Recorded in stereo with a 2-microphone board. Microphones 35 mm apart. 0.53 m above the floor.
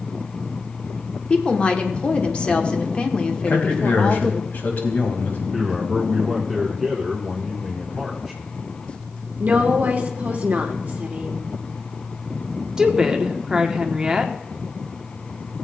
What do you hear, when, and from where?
1.3 s a woman speaking: 30° left (ahead or behind), 1.3 m
3.4 s a man speaking: 60° left (ahead or behind), 2.5 m
5.5 s a man speaking: 5° right (ahead or behind), 2.0 m
9.4 s a woman speaking: 45° right (ahead or behind), 1.4 m
12.8 s a woman speaking: 15° right (ahead or behind), 1.2 m